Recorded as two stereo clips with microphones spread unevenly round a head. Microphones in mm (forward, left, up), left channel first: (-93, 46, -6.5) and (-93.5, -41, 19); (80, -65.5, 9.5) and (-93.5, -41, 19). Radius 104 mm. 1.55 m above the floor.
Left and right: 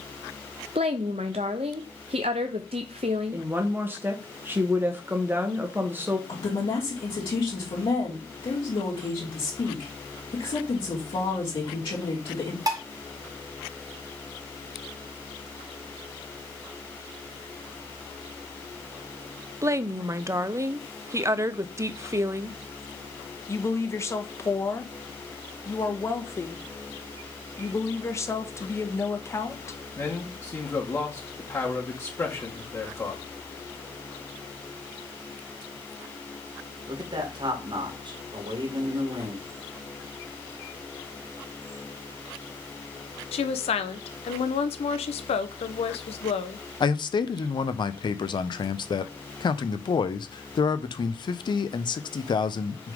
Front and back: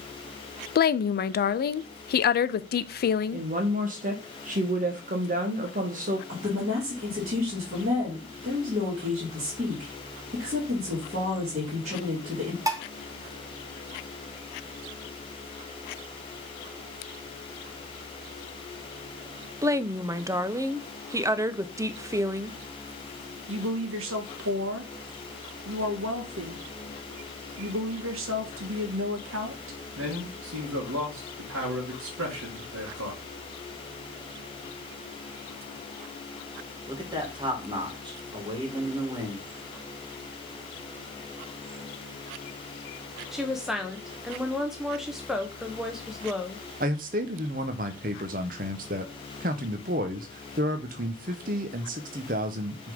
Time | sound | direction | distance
0.8 | a woman speaking | 35° right | 0.6 m
3.3 | a woman speaking | 150° right | 1.1 m
6.3 | a woman speaking | 115° left | 3 m
12.7 | dishes clattering | 120° right | 1.3 m
19.6 | a woman speaking | 120° right | 0.6 m
23.5 | a woman speaking | 150° left | 1.4 m
30.0 | a man speaking | 150° left | 1.7 m
36.9 | a man speaking | 125° right | 2.5 m
43.3 | a woman speaking | 85° left | 0.7 m
46.8 | a man speaking | 130° left | 0.6 m